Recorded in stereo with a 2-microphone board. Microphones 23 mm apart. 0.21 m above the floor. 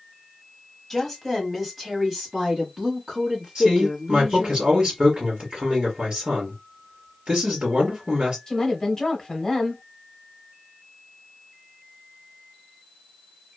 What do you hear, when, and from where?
0.9 s a woman speaking: 5° left (ahead or behind), 1.3 m; by 4.5 s 45° right (ahead or behind), 2.0 m
3.5 s a man speaking: 45° right (ahead or behind), 1.3 m
8.5 s a woman speaking: 20° left (ahead or behind), 1.1 m